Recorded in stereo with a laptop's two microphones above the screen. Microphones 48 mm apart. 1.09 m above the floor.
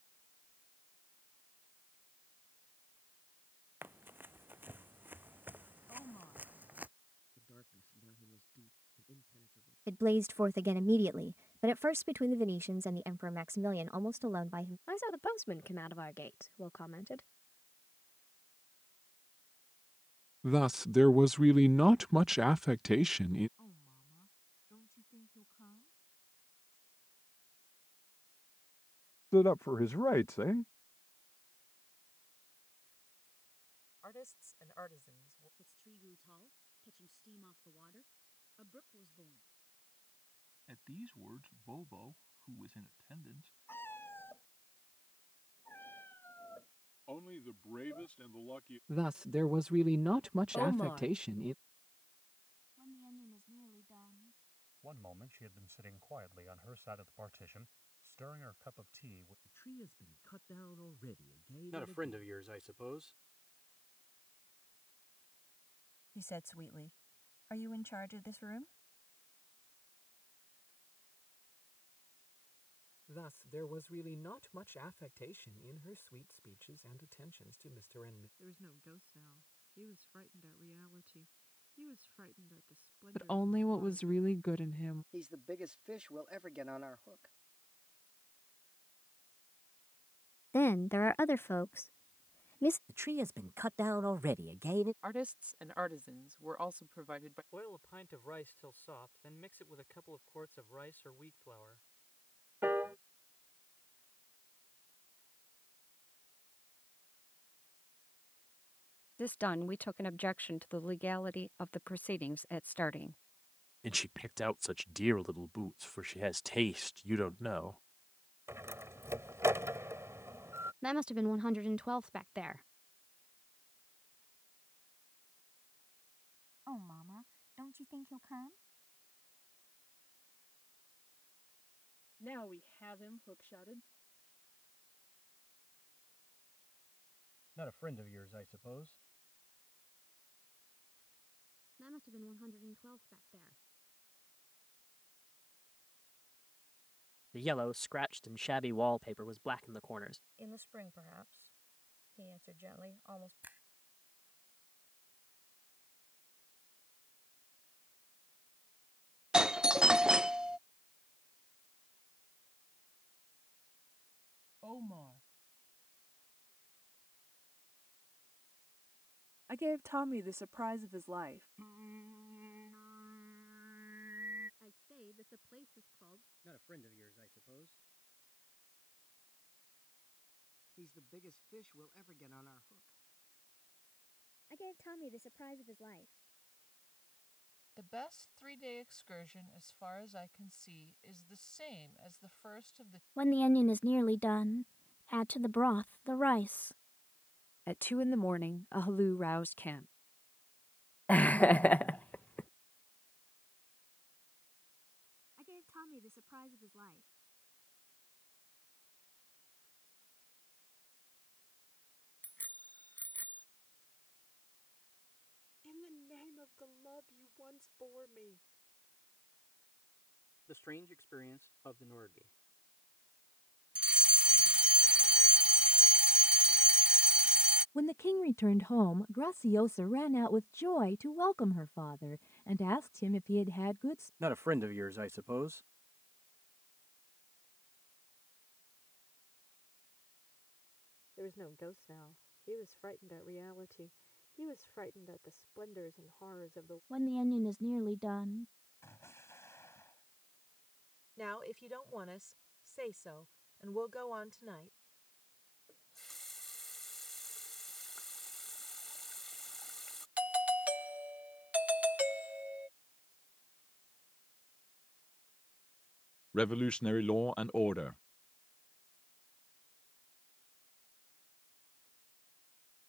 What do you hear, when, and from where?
3.8 s running footsteps: 50° right (ahead or behind); by 6.9 s 40° right (ahead or behind)
5.9 s a woman speaking: 85° left
7.4 s a man speaking: 40° left (ahead or behind)
9.9 s a woman speaking: 70° right (ahead or behind)
14.9 s a woman speaking: 60° left (ahead or behind)
20.4 s a man speaking: 10° right (ahead or behind)
23.6 s a woman speaking: 85° left
29.3 s a man speaking: 80° left
34.0 s a woman speaking: 85° left
35.6 s a woman speaking: centre (ahead or behind)
40.7 s a man speaking: 25° right (ahead or behind)
43.7 s a cat meowing: 55° left (ahead or behind)
47.1 s a man speaking: 30° left (ahead or behind)
48.9 s a man speaking: 20° right (ahead or behind)
50.5 s a woman speaking: 50° left (ahead or behind)
52.8 s a woman speaking: 55° right (ahead or behind)
54.8 s a man speaking: 65° right (ahead or behind)
59.5 s a man speaking: 65° left (ahead or behind)
61.7 s a man speaking: 15° right (ahead or behind)
66.2 s a woman speaking: 65° left (ahead or behind)
73.1 s a man speaking: 55° left (ahead or behind)
78.4 s a woman speaking: 35° right (ahead or behind)
83.2 s a woman speaking: 30° left (ahead or behind)
85.1 s a man speaking: 20° right (ahead or behind)
90.5 s a woman speaking: 55° left (ahead or behind)
92.9 s a man speaking: 65° right (ahead or behind)
95.0 s a woman speaking: 30° right (ahead or behind)
97.5 s a man speaking: 45° left (ahead or behind)
102.6 s a piano: 50° right (ahead or behind)
109.2 s a woman speaking: 40° left (ahead or behind)
113.8 s a man speaking: centre (ahead or behind)
118.5 s a door slam: 80° right
120.8 s a woman speaking: 20° right (ahead or behind)
126.7 s a woman speaking: 55° right (ahead or behind)
132.2 s a woman speaking: 50° left (ahead or behind)
137.6 s a man speaking: 35° left (ahead or behind)
141.8 s a woman speaking: 25° right (ahead or behind)
147.3 s a man speaking: 10° left (ahead or behind)
150.4 s a woman speaking: 60° right (ahead or behind)
153.4 s a finger snap: 40° right (ahead or behind)
159.3 s a doorbell: 15° right (ahead or behind)
164.6 s a woman speaking: 35° right (ahead or behind)
169.5 s a woman speaking: 85° right
171.6 s singing: 50° right (ahead or behind)
174.6 s a woman speaking: 20° right (ahead or behind)
176.4 s a man speaking: 40° left (ahead or behind)
180.8 s a man speaking: 20° left (ahead or behind)
184.5 s a woman speaking: 80° left
187.8 s a woman speaking: 15° left (ahead or behind)
193.2 s a woman speaking: 40° left (ahead or behind)
197.7 s a woman speaking: 45° left (ahead or behind)
201.1 s laughter: 35° left (ahead or behind)
205.4 s a woman speaking: 65° right (ahead or behind)
212.2 s a bicycle bell: 40° left (ahead or behind)
215.6 s a woman speaking: 15° left (ahead or behind)
220.5 s a man speaking: 75° left (ahead or behind)
223.8 s a fire alarm: 25° right (ahead or behind)
227.8 s a woman speaking: 80° left
234.2 s a man speaking: 75° right (ahead or behind)
241.2 s a woman speaking: 80° left
246.9 s a woman speaking: 15° right (ahead or behind)
248.8 s an explosion: 75° left (ahead or behind)
251.2 s a woman speaking: 10° right (ahead or behind)
255.7 s a running tap: 5° left (ahead or behind)
260.2 s a doorbell: 35° right (ahead or behind)
266.3 s a man speaking: 20° left (ahead or behind)